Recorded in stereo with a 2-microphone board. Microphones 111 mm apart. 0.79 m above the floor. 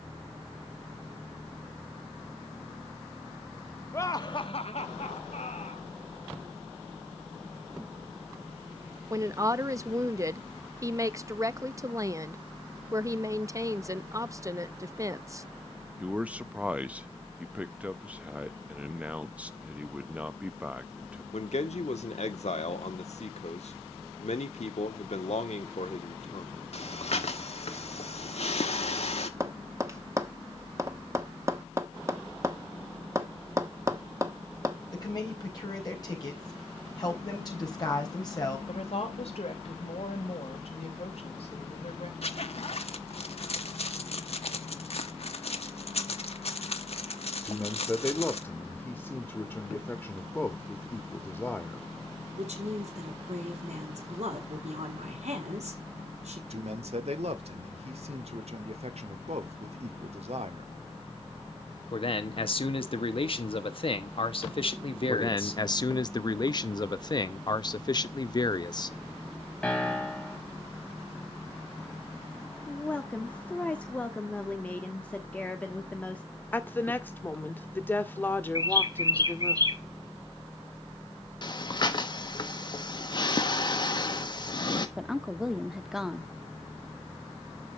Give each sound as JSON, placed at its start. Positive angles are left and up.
{"t": 3.9, "sound": "laughter", "side_deg": 20, "distance_m": 1.0}
{"t": 9.1, "sound": "a woman speaking", "side_deg": -30, "distance_m": 0.5}
{"t": 16.0, "sound": "a man speaking", "side_deg": -10, "distance_m": 0.6}
{"t": 21.3, "sound": "a man speaking", "side_deg": 75, "distance_m": 1.5}
{"t": 26.7, "sound": "breathing", "side_deg": 65, "distance_m": 1.2}
{"t": 29.4, "sound": "tapping", "side_deg": -25, "distance_m": 1.4}
{"t": 34.9, "sound": "a woman speaking", "side_deg": 35, "distance_m": 3.5}
{"t": 38.7, "sound": "a woman speaking", "side_deg": 65, "distance_m": 3.5}
{"t": 42.2, "sound": "a zipper", "side_deg": 65, "distance_m": 1.0}
{"t": 47.4, "sound": "a man speaking", "side_deg": 15, "distance_m": 1.6}
{"t": 52.4, "sound": "a woman speaking", "side_deg": -75, "distance_m": 7.0}
{"t": 56.5, "sound": "a man speaking", "side_deg": -70, "distance_m": 1.8}
{"t": 61.9, "sound": "a man speaking", "side_deg": 50, "distance_m": 1.2}
{"t": 65.1, "sound": "a man speaking", "side_deg": 40, "distance_m": 0.7}
{"t": 69.6, "sound": "a piano", "side_deg": 10, "distance_m": 1.9}
{"t": 72.7, "sound": "a woman speaking", "side_deg": 15, "distance_m": 1.2}
{"t": 76.5, "sound": "a woman speaking", "side_deg": 15, "distance_m": 1.5}
{"t": 78.5, "sound": "a bird", "side_deg": -35, "distance_m": 1.9}
{"t": 81.4, "sound": "breathing", "side_deg": 40, "distance_m": 1.4}
{"t": 85.0, "sound": "a woman speaking", "side_deg": -5, "distance_m": 1.3}